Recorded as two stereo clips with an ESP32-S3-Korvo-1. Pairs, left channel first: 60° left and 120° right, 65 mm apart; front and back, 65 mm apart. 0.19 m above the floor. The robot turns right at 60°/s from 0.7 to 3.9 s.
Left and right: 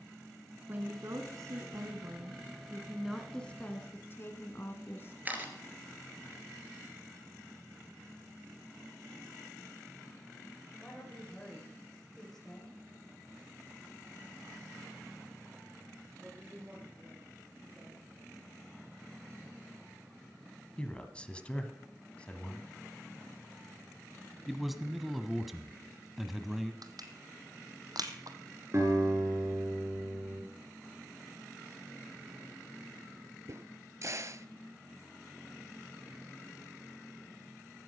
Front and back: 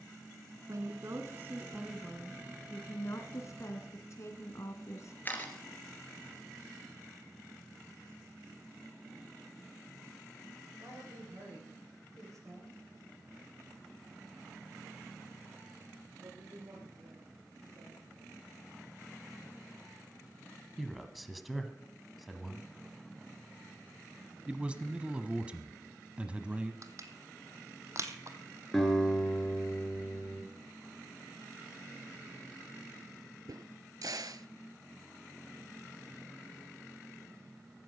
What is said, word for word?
When you go to see anyone, you cannot dispense with taking off your What have you heard? Who's that? "Cheer up, sister," said one. It was the middle of autumn, and had rained.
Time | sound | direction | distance
0.7 | a woman speaking | 175° right | 1.9 m
5.2 | a camera shutter | 60° right | 2.5 m
10.8 | a woman speaking | 145° left | 9 m
16.2 | a woman speaking | 175° left | 5 m
20.8 | a man speaking | 90° left | 1.5 m
24.5 | a man speaking | 155° left | 1.1 m
26.8 | crushing | 140° right | 1.4 m
28.7 | a guitar | 85° right | 3.5 m
33.5 | a crack | 160° right | 0.6 m